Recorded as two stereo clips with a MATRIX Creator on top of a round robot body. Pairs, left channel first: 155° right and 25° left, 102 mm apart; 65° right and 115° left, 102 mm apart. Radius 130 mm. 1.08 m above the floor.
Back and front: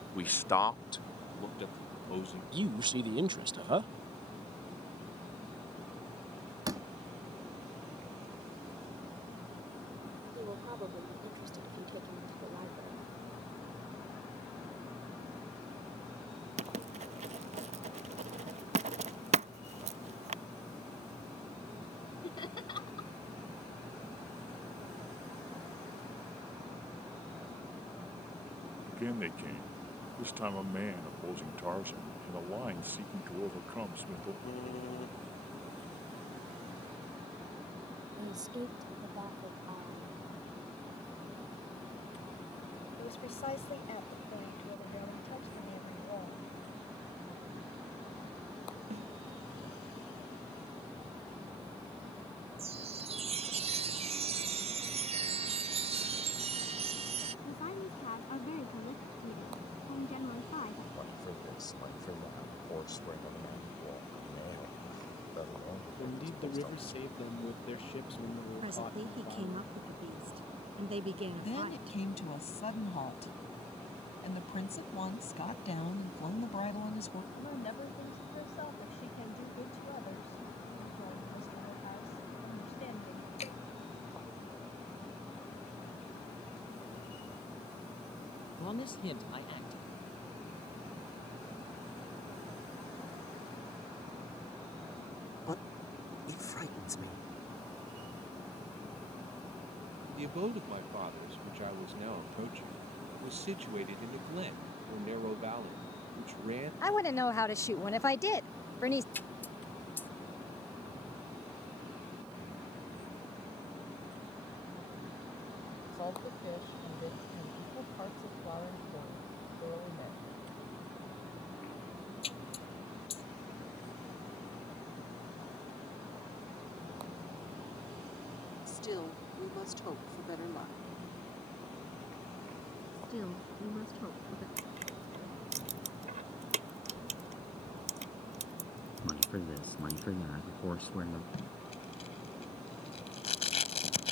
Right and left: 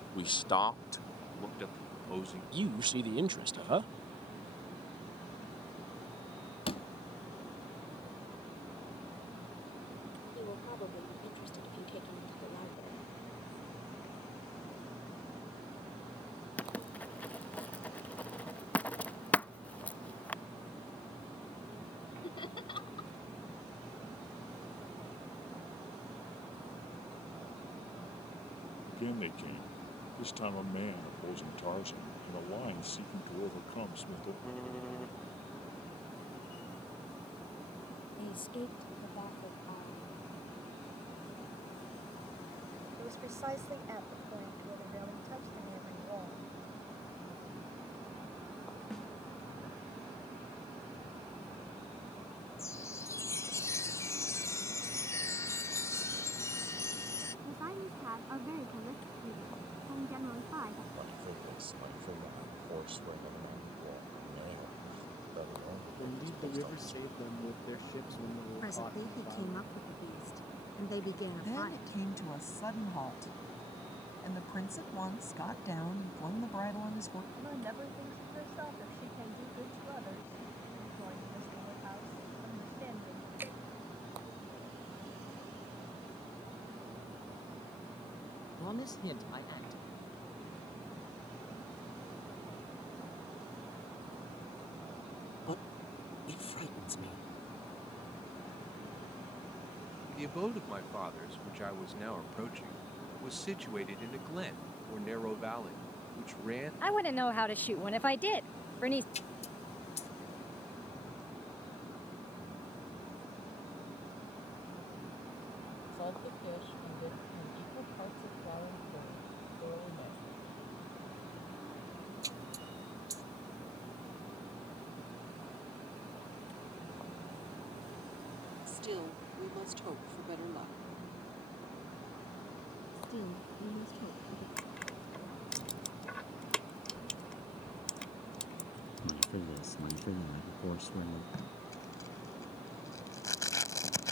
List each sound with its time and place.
0.1 s a man speaking: 80° right; by 2.4 s 160° right
2.5 s a man speaking: 70° left
6.7 s a door slam: 35° right
10.3 s a woman speaking: 30° right
16.6 s writing: 10° left
22.2 s laughter: 110° right
28.9 s a man speaking: 50° right
34.4 s typing on a keyboard: 150° right
38.2 s a woman speaking: 30° right
43.0 s a woman speaking: 175° left
48.9 s a snare drum: 15° left
52.6 s a chime: 5° right
57.5 s a woman speaking: straight behind
60.9 s a man speaking: 150° left
66.0 s a man speaking: 125° right
68.6 s a woman speaking: 10° right
71.4 s a woman speaking: 130° right
77.3 s a woman speaking: straight behind
83.4 s dripping: 175° right
88.5 s a man speaking: 120° right
95.5 s a man speaking: 95° right
100.2 s a man speaking: 25° left
106.8 s a woman speaking: 130° right
109.1 s a splash: 85° right
115.9 s a woman speaking: 100° right
122.2 s a splash: 170° left
128.7 s a woman speaking: 150° left
132.9 s a woman speaking: 75° right
134.6 s crushing: 15° left
139.0 s a man speaking: 80° right
141.3 s tape being pulled: 130° right